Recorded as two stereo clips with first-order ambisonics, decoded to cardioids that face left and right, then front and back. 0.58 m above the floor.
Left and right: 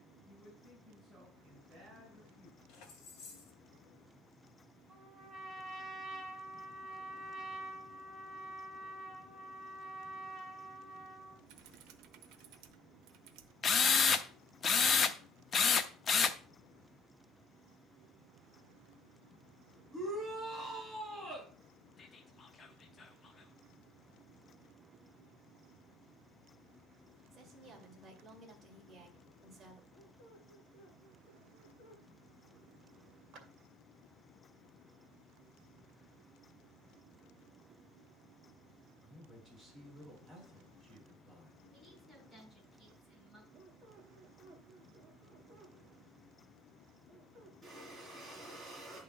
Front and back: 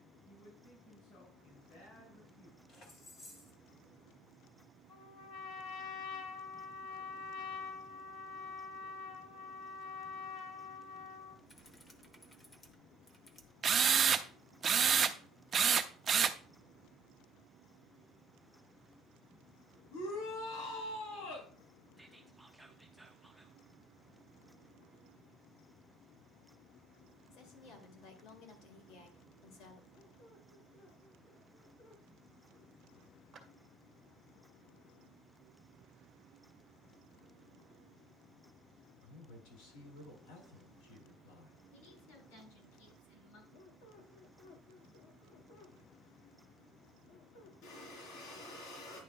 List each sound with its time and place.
0.2 s a man speaking: 20° right, 4 m
2.7 s keys jangling: 60° left, 2 m
4.9 s a trumpet: 10° right, 2.5 m
11.5 s typing on a keyboard: 75° right, 0.8 m
13.6 s a drill: 130° left, 0.6 m
19.9 s a shout: 5° left, 7 m
22.0 s whispering: 95° left, 0.6 m
27.3 s a woman speaking: 25° right, 2.0 m
29.9 s a squeak: 55° left, 2 m
33.3 s a clap: 120° right, 1.5 m
39.0 s a man speaking: 5° right, 6.5 m
41.7 s a woman speaking: 5° left, 6 m
43.5 s a squeak: 20° right, 2.5 m
47.6 s breathing: 10° right, 3.5 m